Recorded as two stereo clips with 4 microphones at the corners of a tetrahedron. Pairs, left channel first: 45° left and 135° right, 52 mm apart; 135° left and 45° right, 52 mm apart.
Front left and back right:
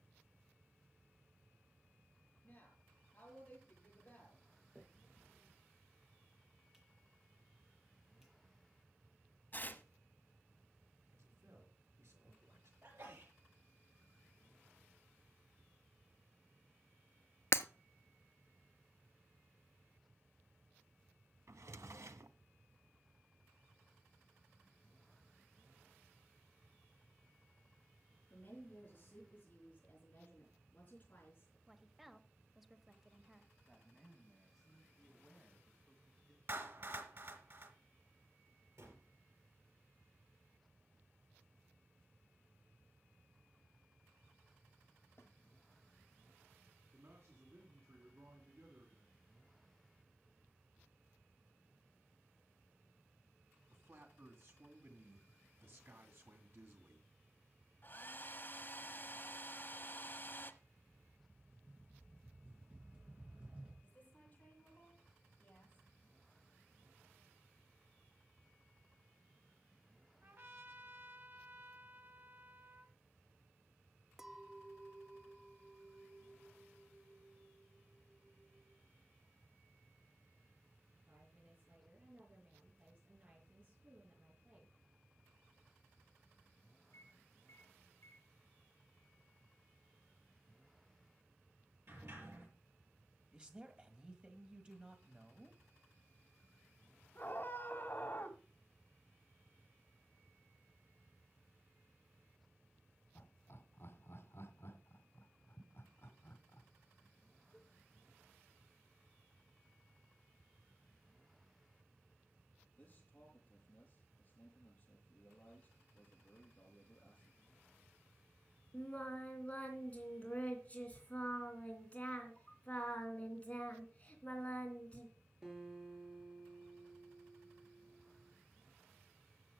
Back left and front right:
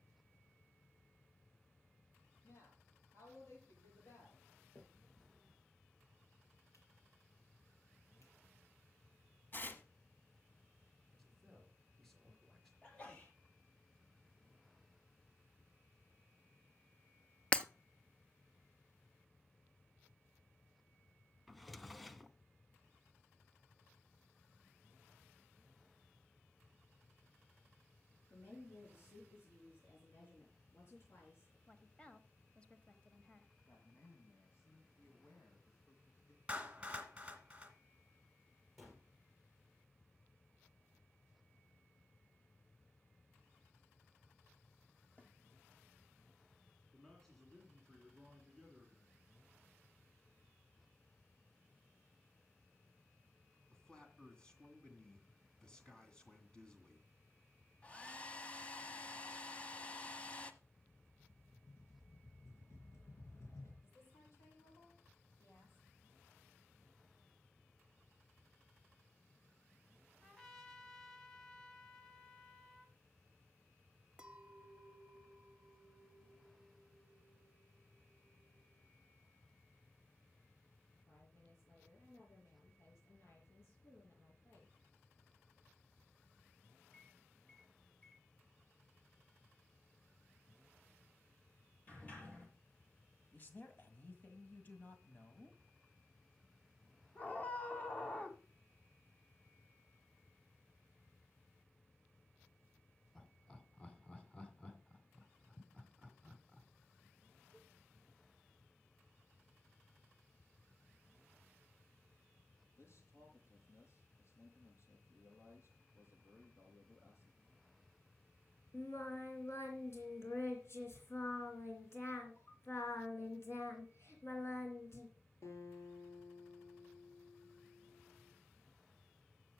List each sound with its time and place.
2.4 s a woman speaking: 105° left, 7.5 m
4.8 s a finger snap: 145° left, 3.5 m
9.5 s tearing paper: 90° left, 1.1 m
11.1 s a man speaking: 140° right, 4.5 m
12.8 s a sneeze: 155° right, 7 m
17.5 s breaking glass: 70° left, 0.5 m
21.5 s a drawer: 135° right, 0.6 m
28.3 s a woman speaking: 100° left, 4.5 m
31.7 s a woman speaking: 150° left, 1.1 m
33.6 s a man speaking: 130° left, 1.9 m
36.5 s a clap: 115° right, 2 m
38.8 s a gunshot: 135° right, 4 m
45.2 s a snare drum: 75° left, 1.9 m
46.9 s a man speaking: 145° right, 2.5 m
53.7 s a man speaking: 155° right, 2.5 m
57.8 s a hair dryer: 75° left, 1.0 m
60.6 s a rattle: 165° left, 4 m
63.8 s a woman speaking: 105° left, 8.5 m
70.2 s a trumpet: 150° right, 1.8 m
74.2 s a clink: 65° right, 0.6 m
81.1 s a woman speaking: 175° left, 6 m
86.9 s a microwave: 75° left, 4.5 m
91.9 s a sliding door: 165° right, 7 m
93.3 s a man speaking: 165° left, 2.0 m
97.2 s a scream: 80° left, 2.5 m
103.2 s laughter: 65° left, 1.9 m
107.5 s a cowbell: 140° left, 6 m
112.8 s a man speaking: 105° left, 7.5 m
118.7 s singing: 105° left, 2.5 m
125.4 s a guitar: 145° left, 3 m